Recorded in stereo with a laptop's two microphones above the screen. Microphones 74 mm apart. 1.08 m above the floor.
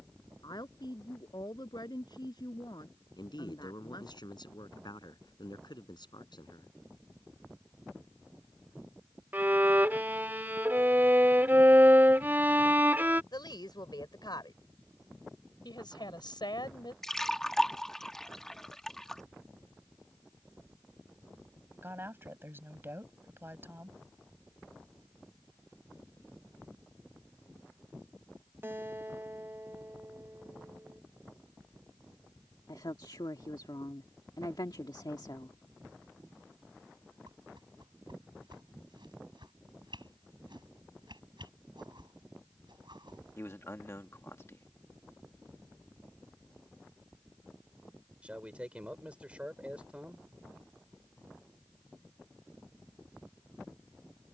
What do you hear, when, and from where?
0.4 s a woman speaking: 65° left (ahead or behind)
3.2 s a man speaking: 75° left (ahead or behind)
9.3 s a violin: 25° right (ahead or behind)
13.3 s a woman speaking: 70° left (ahead or behind)
15.7 s a woman speaking: 80° left
17.0 s a splash: 5° left (ahead or behind)
21.8 s a woman speaking: 30° right (ahead or behind)
28.6 s a guitar: 30° right (ahead or behind)
32.7 s a woman speaking: 70° left (ahead or behind)
37.3 s a whoosh: 85° right
43.4 s a man speaking: 35° left (ahead or behind)
48.2 s a man speaking: 15° right (ahead or behind)